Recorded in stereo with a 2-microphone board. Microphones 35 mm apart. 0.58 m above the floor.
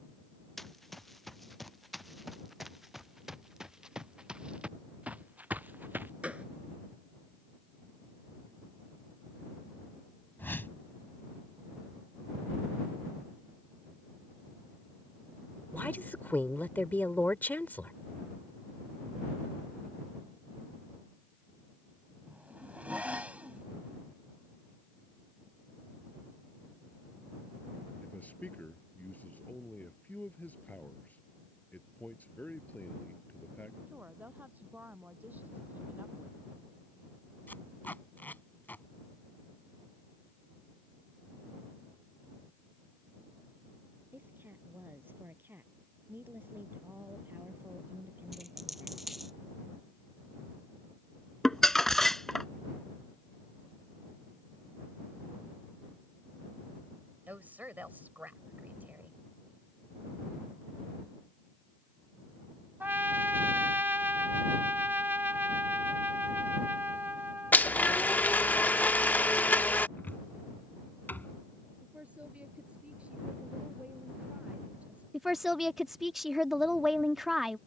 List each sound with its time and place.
0.6 s running footsteps: 5° left (ahead or behind); by 6.1 s 70° right (ahead or behind)
6.2 s a gunshot: 40° right (ahead or behind)
10.4 s a whoosh: 85° left
15.7 s a woman speaking: 65° left (ahead or behind)
22.3 s a zipper: 45° right (ahead or behind)
28.0 s a man speaking: 55° left (ahead or behind)
33.9 s a woman speaking: 55° right (ahead or behind)
37.5 s tape being pulled: 65° left (ahead or behind)
44.1 s a woman speaking: 85° right
48.3 s a dropped coin: 5° right (ahead or behind)
51.4 s crumpling: 10° left (ahead or behind)
57.3 s a woman speaking: 60° right (ahead or behind)
62.8 s a trumpet: 80° right
67.5 s a blender: 55° left (ahead or behind)
70.0 s a cupboard door: 60° left (ahead or behind)
71.8 s a woman speaking: 40° right (ahead or behind)
75.1 s a woman speaking: 5° right (ahead or behind)